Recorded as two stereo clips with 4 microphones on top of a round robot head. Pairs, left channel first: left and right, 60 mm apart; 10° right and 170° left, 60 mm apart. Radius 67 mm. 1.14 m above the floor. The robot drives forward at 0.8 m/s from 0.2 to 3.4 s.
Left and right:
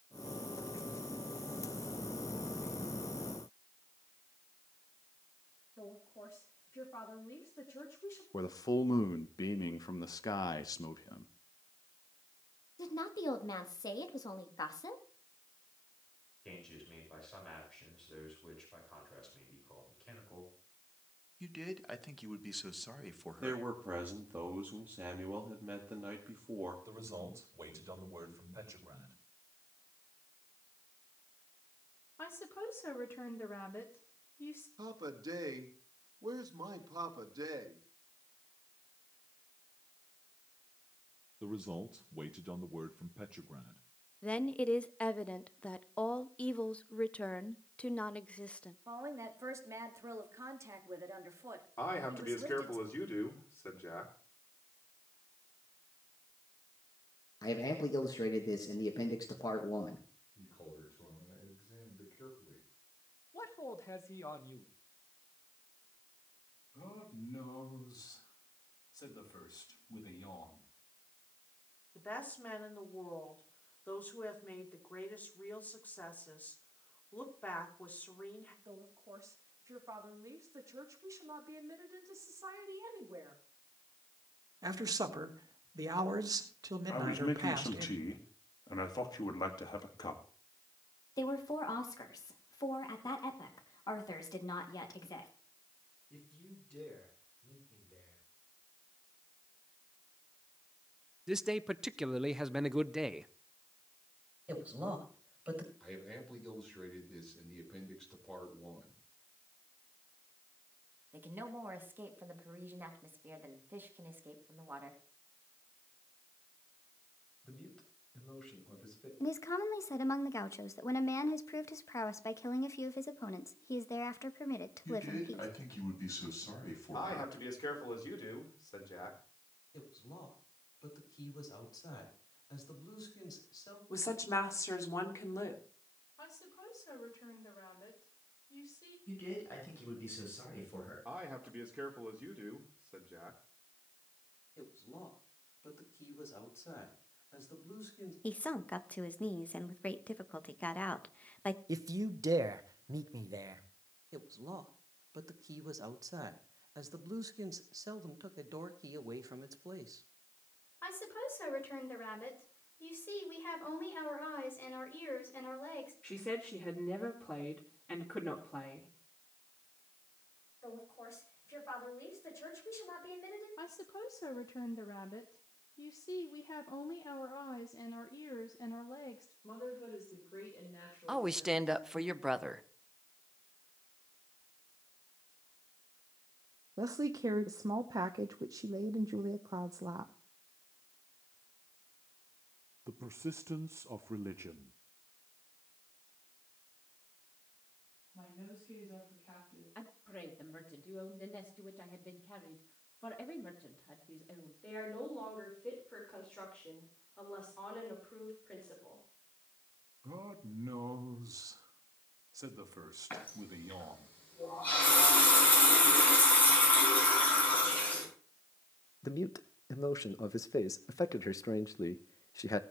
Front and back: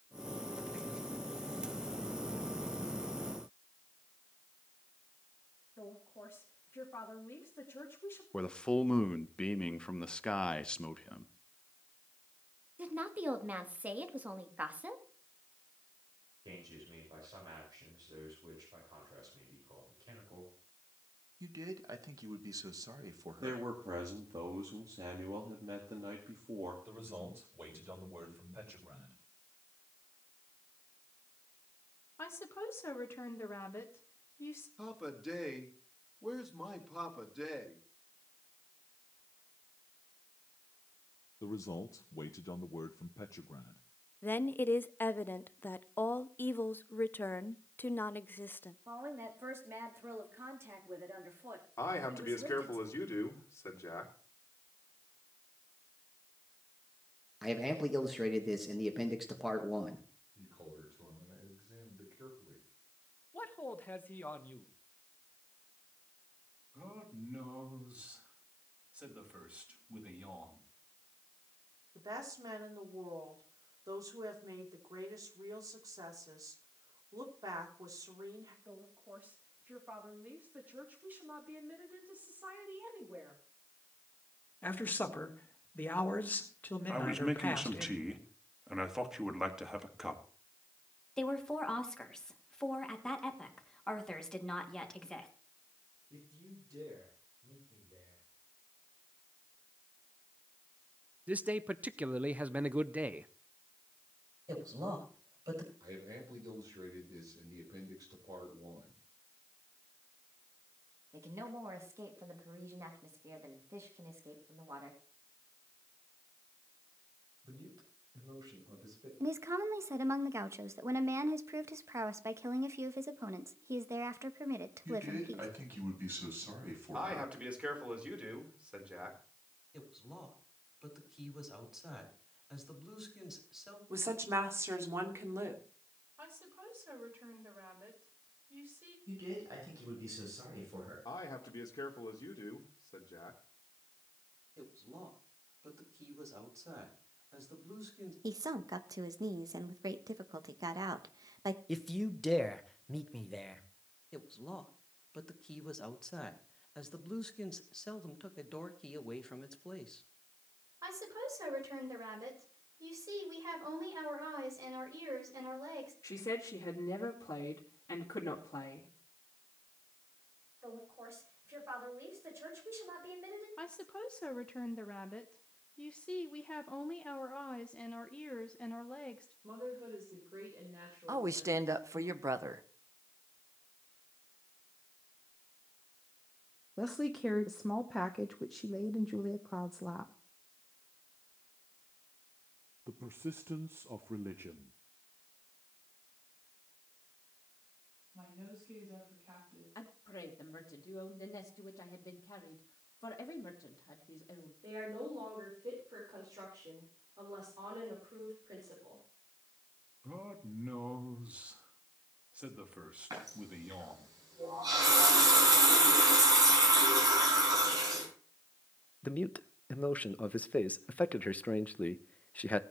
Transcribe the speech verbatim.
Though, of course, if your father leaves the church, we should... Where the full moon beaming from the sky smote him. Did not the old man say it was only gossip? Changes made by some actions, those which by contrast may be called mechanical. You did? I think you would be so sorry for her. There were present those whom Samuel had met the night before. The result waited on the word from Petrograd. I suppose so, returned the rabbit. You s- Papa Day? Where's my Papa Day? The result waited on the word from Petrograd. Then it is evident that all evils return to non-existence. Following that first mad thrill of contact with it underfoot. I have to be as careful as you do, said Jack. I have amply illustrated this in the appendix to part one. He called her to him and I examined it carefully. What hold has he on you? God knows, said the first with a yawn. The best men in the world, those who have made the greatest real successes, look back with serene... Though, of course, if your father leaves the church, we shall not be admitted into society anywhere. After supper, the hours till midnight are passed. I was making some tea, and I thought you would like to have a cup. There were four Oscars. Four at that epoch. Arthurs did not yet exist. If you dare, meet me there. This day particularly has been a good day. It was long, but the... I have amply illustrated this in the appendix to part one. They can no more escape from the Parisian atmosphere than fish can escape from the water. The mute emotion of his face. It is commonly said among the gauchos that when a man has proved his prowess by killing a few of his opponents, he is thereafter permitted to you live did? in peace. I think you would be so sorry for I her. have to be as careful as you do, said Jack. It was locked, but the key was outside. As the Blueskins self... With such masters, one can live. I suppose so, returned the rabbit. You see... You did? I think you would be so sorry for her. I have to be as careful as you do, said Jack. It was locked, but the key was outside. As the Blueskins... He sunk up to his knees and with great difficulty got out. But... If you dare, meet me there. It was locked, but the key was outside. As the Blueskins seldom took a door key away from its place. I suppose so, returned the rabbit. You see, we have only our eyes and our ears and our legs. She said she had never played and could not play. Though, of course, if your father leaves the church, we shall not be admitted in... I suppose so, returned the rabbit. You see, we have only our eyes and our ears and our legs. Motherhood is the great and natural... Always stand up for your brother. Leslie carried a small package which she laid in Julia Cloud's lap. The persistence of religion. My nosegays are for captives. I prayed the merchant to own the nest to which I had been carried, for every merchant had his own. They are no longer fit for construction, unless on an approved principle. God knows, said the first with a yawn. The mute emotion of his face affected her strangely. She had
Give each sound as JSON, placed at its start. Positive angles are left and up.
{"t": 5.8, "sound": "a woman speaking", "azimuth_deg": 40, "distance_m": 2.5}
{"t": 8.3, "sound": "a man speaking", "azimuth_deg": 65, "distance_m": 0.8}
{"t": 12.8, "sound": "a woman speaking", "azimuth_deg": 105, "distance_m": 1.7}
{"t": 16.4, "sound": "a man speaking", "azimuth_deg": 170, "distance_m": 5.5}
{"t": 21.4, "sound": "a man speaking", "azimuth_deg": 180, "distance_m": 1.5}
{"t": 23.4, "sound": "a man speaking", "azimuth_deg": -155, "distance_m": 1.9}
{"t": 26.9, "sound": "a man speaking", "azimuth_deg": -130, "distance_m": 5.0}
{"t": 32.2, "sound": "a woman speaking", "azimuth_deg": 35, "distance_m": 1.5}
{"t": 34.8, "sound": "a man speaking", "azimuth_deg": -105, "distance_m": 1.9}
{"t": 41.4, "sound": "a man speaking", "azimuth_deg": -15, "distance_m": 0.8}
{"t": 44.2, "sound": "a woman speaking", "azimuth_deg": 30, "distance_m": 0.7}
{"t": 48.9, "sound": "a woman speaking", "azimuth_deg": -130, "distance_m": 2.0}
{"t": 51.8, "sound": "a man speaking", "azimuth_deg": 35, "distance_m": 3.0}
{"t": 57.4, "sound": "a man speaking", "azimuth_deg": 85, "distance_m": 1.7}
{"t": 60.4, "sound": "a man speaking", "azimuth_deg": 130, "distance_m": 5.5}
{"t": 63.3, "sound": "a man speaking", "azimuth_deg": 50, "distance_m": 1.5}
{"t": 66.7, "sound": "a man speaking", "azimuth_deg": 105, "distance_m": 5.5}
{"t": 72.0, "sound": "a woman speaking", "azimuth_deg": 155, "distance_m": 3.5}
{"t": 78.7, "sound": "a woman speaking", "azimuth_deg": -125, "distance_m": 3.0}
{"t": 84.6, "sound": "a man speaking", "azimuth_deg": -75, "distance_m": 1.7}
{"t": 86.9, "sound": "a man speaking", "azimuth_deg": 90, "distance_m": 2.0}
{"t": 91.2, "sound": "a woman speaking", "azimuth_deg": 70, "distance_m": 2.5}
{"t": 96.1, "sound": "a man speaking", "azimuth_deg": 155, "distance_m": 9.0}
{"t": 101.3, "sound": "a man speaking", "azimuth_deg": -165, "distance_m": 0.6}
{"t": 104.5, "sound": "a woman speaking", "azimuth_deg": -160, "distance_m": 5.5}
{"t": 105.8, "sound": "a man speaking", "azimuth_deg": 170, "distance_m": 4.5}
{"t": 111.1, "sound": "a woman speaking", "azimuth_deg": -145, "distance_m": 2.5}
{"t": 117.4, "sound": "a man speaking", "azimuth_deg": 165, "distance_m": 7.0}
{"t": 119.2, "sound": "a woman speaking", "azimuth_deg": 130, "distance_m": 1.0}
{"t": 124.8, "sound": "a man speaking", "azimuth_deg": 120, "distance_m": 7.0}
{"t": 126.9, "sound": "a man speaking", "azimuth_deg": 100, "distance_m": 4.0}
{"t": 129.7, "sound": "a woman speaking", "azimuth_deg": 90, "distance_m": 5.0}
{"t": 133.9, "sound": "a woman speaking", "azimuth_deg": 125, "distance_m": 2.5}
{"t": 136.2, "sound": "a woman speaking", "azimuth_deg": 115, "distance_m": 5.5}
{"t": 139.1, "sound": "a man speaking", "azimuth_deg": 140, "distance_m": 7.0}
{"t": 141.1, "sound": "a man speaking", "azimuth_deg": -15, "distance_m": 1.6}
{"t": 144.6, "sound": "a woman speaking", "azimuth_deg": 135, "distance_m": 5.5}
{"t": 148.2, "sound": "a woman speaking", "azimuth_deg": 155, "distance_m": 1.1}
{"t": 151.7, "sound": "a man speaking", "azimuth_deg": -95, "distance_m": 1.1}
{"t": 154.1, "sound": "a woman speaking", "azimuth_deg": -90, "distance_m": 1.4}
{"t": 160.8, "sound": "a woman speaking", "azimuth_deg": 145, "distance_m": 5.0}
{"t": 166.0, "sound": "a woman speaking", "azimuth_deg": 20, "distance_m": 2.0}
{"t": 170.6, "sound": "a woman speaking", "azimuth_deg": 130, "distance_m": 6.5}
{"t": 173.6, "sound": "a woman speaking", "azimuth_deg": 65, "distance_m": 1.0}
{"t": 179.4, "sound": "a woman speaking", "azimuth_deg": 130, "distance_m": 4.0}
{"t": 181.1, "sound": "a woman speaking", "azimuth_deg": -170, "distance_m": 1.0}
{"t": 186.8, "sound": "a woman speaking", "azimuth_deg": -95, "distance_m": 0.8}
{"t": 192.9, "sound": "a man speaking", "azimuth_deg": -135, "distance_m": 0.6}
{"t": 198.1, "sound": "a woman speaking", "azimuth_deg": 140, "distance_m": 7.5}
{"t": 199.8, "sound": "a woman speaking", "azimuth_deg": 25, "distance_m": 1.8}
{"t": 204.6, "sound": "a woman speaking", "azimuth_deg": 160, "distance_m": 5.0}
{"t": 210.0, "sound": "a man speaking", "azimuth_deg": -115, "distance_m": 1.8}
{"t": 213.1, "sound": "a running tap", "azimuth_deg": 150, "distance_m": 6.5}
{"t": 219.0, "sound": "a man speaking", "azimuth_deg": 55, "distance_m": 0.8}